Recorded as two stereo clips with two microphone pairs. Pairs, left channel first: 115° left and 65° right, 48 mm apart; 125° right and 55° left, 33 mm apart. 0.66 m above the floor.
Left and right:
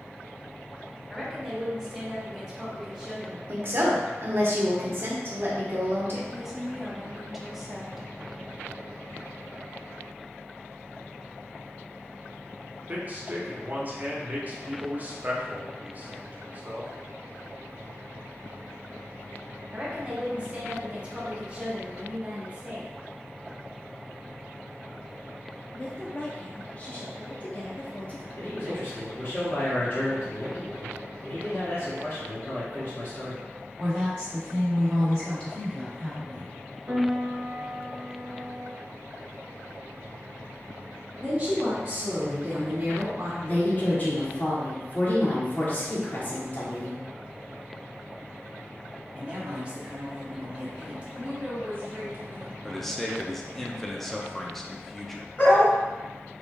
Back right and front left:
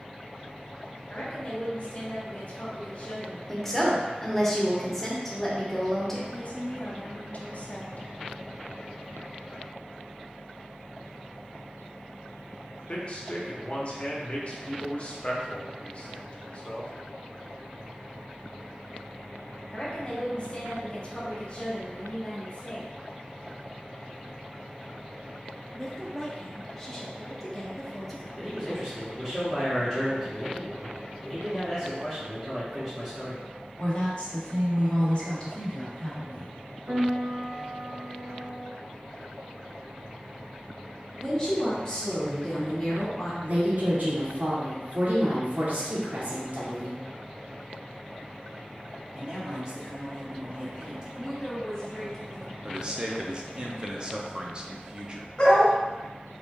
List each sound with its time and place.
1.1 s a woman speaking: 160° right, 1.6 m
3.5 s a woman speaking: 50° right, 1.0 m
6.3 s a woman speaking: 150° right, 0.8 m
12.9 s a man speaking: 100° right, 0.9 m
19.7 s a woman speaking: 110° right, 1.1 m
25.7 s a woman speaking: 155° left, 0.7 m
28.4 s a man speaking: 135° left, 1.4 m
33.8 s a woman speaking: 175° right, 2.0 m
36.9 s a piano: 10° left, 1.6 m
41.2 s a woman speaking: 75° right, 1.1 m
43.4 s a woman speaking: 70° left, 1.4 m
49.1 s a man speaking: 10° right, 1.5 m
51.1 s a woman speaking: 60° right, 1.4 m
52.6 s a man speaking: 35° left, 0.6 m
55.4 s a dog barking: 170° left, 1.4 m